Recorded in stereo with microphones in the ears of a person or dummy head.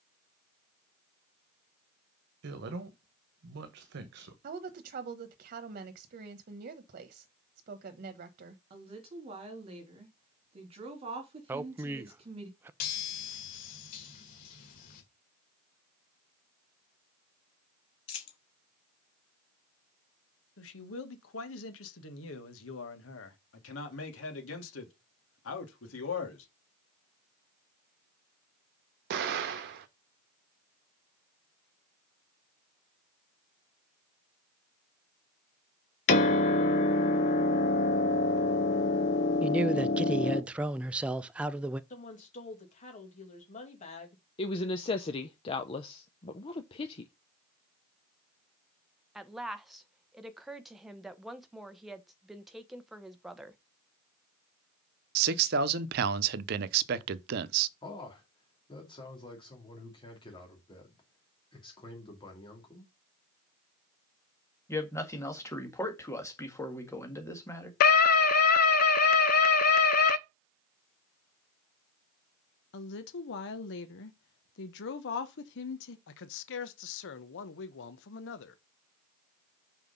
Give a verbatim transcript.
Ill, I don't much think so. How about the trouble that the cattlemen experienced when near the place? Spoke up Ned Rector. A little while later, they drove off with Help him to me. his committee. So she will be quite as interested in you as you are in her. I cannot make head against it. Out with the oars. He knew that Kitty had thrown herself out of the window. Someone stole the cattle dealer's money bag. It was a necessity, doubtless, but what a pity. At last, it occurred to him that once more he had been taken for his brother. Six thousand pounds had been expected thence. Ah, that sounds like someone who can't get out of bed, exclaimed the bunny uncle. You have nothing else to report to us before we go into this matter? A little while later, they drove off with him to... I could scarce discern one wigwam from another.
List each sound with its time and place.
2.4 s a man speaking: 70° right (ahead or behind), 1.1 m
4.4 s a woman speaking: 55° right (ahead or behind), 1.1 m
8.7 s a woman speaking: 35° right (ahead or behind), 3 m
11.5 s a man speaking: 10° right (ahead or behind), 0.5 m
12.8 s a chime: 50° left (ahead or behind), 1.8 m
18.1 s a dropped coin: 35° left (ahead or behind), 1.1 m
20.6 s a man speaking: 85° left, 1.4 m
23.5 s a man speaking: 85° left, 2 m
29.1 s an explosion: 55° right (ahead or behind), 1.0 m
36.1 s a piano: 40° left (ahead or behind), 0.7 m
39.4 s a man speaking: 5° right (ahead or behind), 0.6 m
41.9 s a woman speaking: 45° left (ahead or behind), 2.5 m
44.4 s a woman speaking: 35° left (ahead or behind), 0.6 m
49.1 s a woman speaking: centre (ahead or behind), 0.9 m
55.1 s a man speaking: 65° right (ahead or behind), 0.7 m
57.8 s a man speaking: 25° left (ahead or behind), 2.5 m
64.7 s a man speaking: 15° left (ahead or behind), 1.7 m
67.8 s a scream: 55° left (ahead or behind), 0.5 m
72.7 s a woman speaking: 65° left (ahead or behind), 0.8 m
76.1 s a man speaking: 70° left (ahead or behind), 0.9 m